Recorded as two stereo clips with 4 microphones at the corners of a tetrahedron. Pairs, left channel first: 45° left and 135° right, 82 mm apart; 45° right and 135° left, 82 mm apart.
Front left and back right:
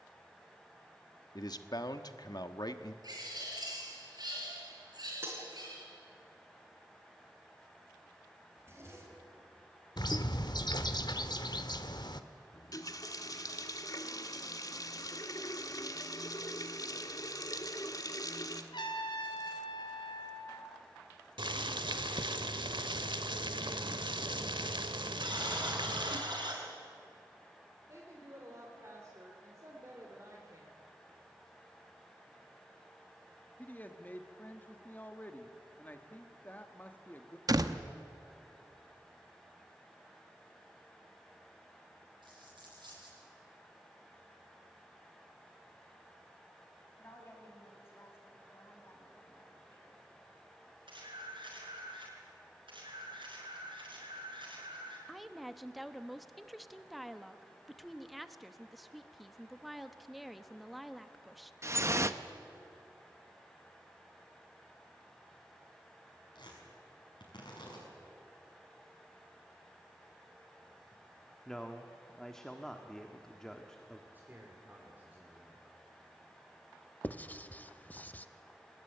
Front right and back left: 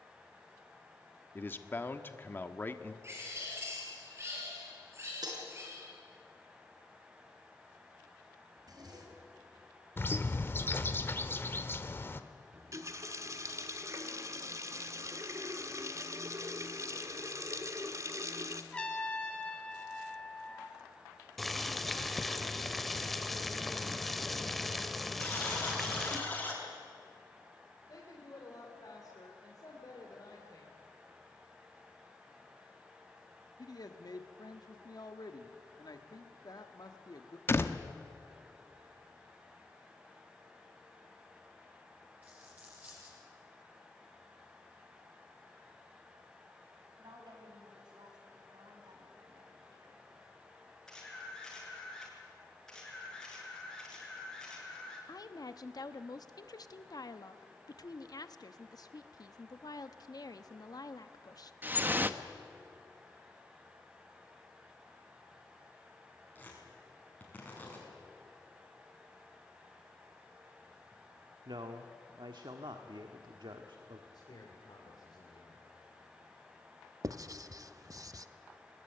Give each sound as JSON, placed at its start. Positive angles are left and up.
{"t": 1.4, "sound": "a man speaking", "azimuth_deg": 15, "distance_m": 1.3}
{"t": 3.0, "sound": "a bird", "azimuth_deg": -170, "distance_m": 7.0}
{"t": 5.2, "sound": "breaking glass", "azimuth_deg": 165, "distance_m": 4.5}
{"t": 8.6, "sound": "a zipper", "azimuth_deg": 170, "distance_m": 4.0}
{"t": 10.0, "sound": "a bird", "azimuth_deg": 15, "distance_m": 1.1}
{"t": 12.5, "sound": "a running tap", "azimuth_deg": 85, "distance_m": 1.4}
{"t": 18.7, "sound": "a trumpet", "azimuth_deg": 30, "distance_m": 2.5}
{"t": 21.4, "sound": "boiling", "azimuth_deg": -135, "distance_m": 1.2}
{"t": 25.2, "sound": "a buzzer", "azimuth_deg": -115, "distance_m": 6.5}
{"t": 27.9, "sound": "a woman speaking", "azimuth_deg": -85, "distance_m": 3.0}
{"t": 33.6, "sound": "a man speaking", "azimuth_deg": -20, "distance_m": 1.5}
{"t": 37.5, "sound": "a door slam", "azimuth_deg": -100, "distance_m": 1.0}
{"t": 42.2, "sound": "a dropped coin", "azimuth_deg": -155, "distance_m": 10.0}
{"t": 47.0, "sound": "a woman speaking", "azimuth_deg": 105, "distance_m": 5.0}
{"t": 50.9, "sound": "a camera shutter", "azimuth_deg": -130, "distance_m": 7.0}
{"t": 55.1, "sound": "a woman speaking", "azimuth_deg": -45, "distance_m": 1.0}
{"t": 61.6, "sound": "dripping", "azimuth_deg": -170, "distance_m": 0.9}
{"t": 66.3, "sound": "tearing paper", "azimuth_deg": 25, "distance_m": 6.5}
{"t": 71.5, "sound": "a man speaking", "azimuth_deg": 130, "distance_m": 1.3}
{"t": 74.1, "sound": "a man speaking", "azimuth_deg": -70, "distance_m": 3.0}
{"t": 77.0, "sound": "writing", "azimuth_deg": 110, "distance_m": 0.7}